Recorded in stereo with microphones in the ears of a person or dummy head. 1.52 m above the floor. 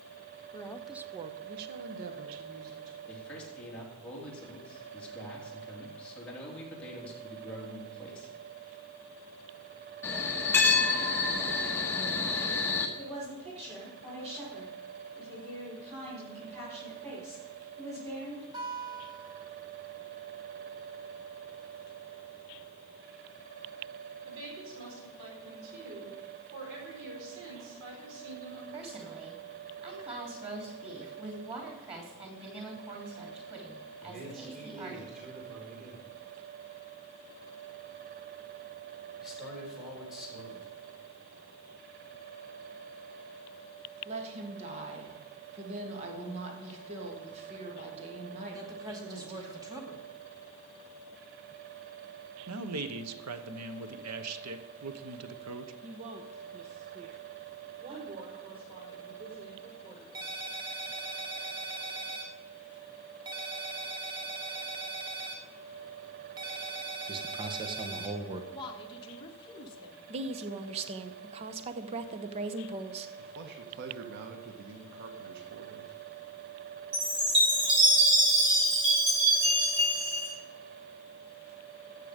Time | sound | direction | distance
0.5 | a woman speaking | 20° left (ahead or behind) | 0.9 m
3.1 | a man speaking | 5° left (ahead or behind) | 3.5 m
10.0 | a bell | 10° left (ahead or behind) | 0.9 m
13.0 | a woman speaking | 30° right (ahead or behind) | 5.5 m
18.5 | a guitar | 25° right (ahead or behind) | 5.5 m
24.2 | a woman speaking | 75° right (ahead or behind) | 4.5 m
28.7 | a woman speaking | 30° right (ahead or behind) | 3 m
34.0 | a man speaking | 45° right (ahead or behind) | 3.5 m
39.2 | a man speaking | 5° right (ahead or behind) | 4.5 m
44.0 | a woman speaking | 40° right (ahead or behind) | 2.5 m
48.5 | a woman speaking | 20° right (ahead or behind) | 2.5 m
52.5 | a man speaking | 80° right | 1.1 m
55.8 | a woman speaking | 35° right (ahead or behind) | 0.9 m
57.8 | a woman speaking | 25° right (ahead or behind) | 6 m
60.1 | a ringtone | 25° right (ahead or behind) | 1.2 m
67.1 | a man speaking | 30° right (ahead or behind) | 1.3 m
68.5 | a woman speaking | 25° left (ahead or behind) | 1.3 m
70.1 | a woman speaking | 35° right (ahead or behind) | 0.9 m
73.2 | a man speaking | 55° right (ahead or behind) | 1.3 m
76.9 | a chime | 25° right (ahead or behind) | 3.5 m